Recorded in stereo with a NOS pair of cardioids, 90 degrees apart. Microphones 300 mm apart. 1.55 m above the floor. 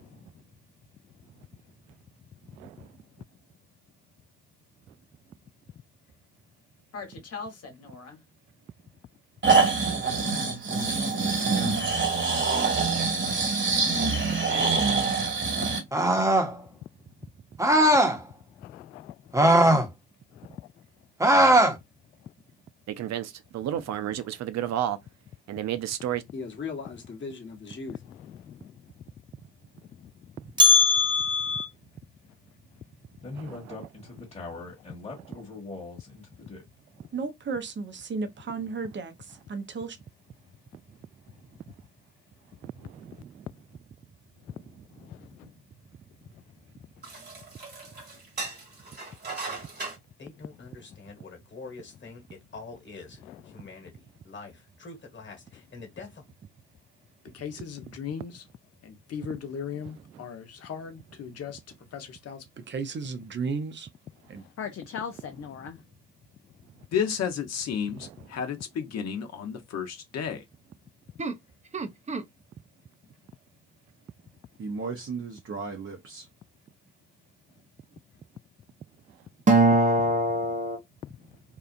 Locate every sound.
6.9 s a woman speaking: 55° left, 1.3 m
9.4 s snoring: 40° right, 1.5 m
15.9 s a scream: 10° right, 1.1 m
22.9 s a man speaking: 65° right, 0.6 m
26.3 s a man speaking: 40° left, 1.2 m
30.6 s a bell: 15° right, 0.7 m
33.2 s a man speaking: 20° left, 1.4 m
37.1 s a woman speaking: 40° right, 0.8 m
47.0 s dishes clattering: 35° right, 1.5 m
50.2 s a man speaking: 40° left, 1.6 m
57.2 s a man speaking: 55° left, 1.0 m
62.6 s a man speaking: 40° right, 0.6 m
64.6 s a woman speaking: 50° left, 0.6 m
66.9 s a man speaking: 60° left, 1.0 m
71.2 s laughter: 25° right, 0.6 m
74.6 s a man speaking: 45° right, 0.8 m
79.5 s a guitar: 25° right, 0.8 m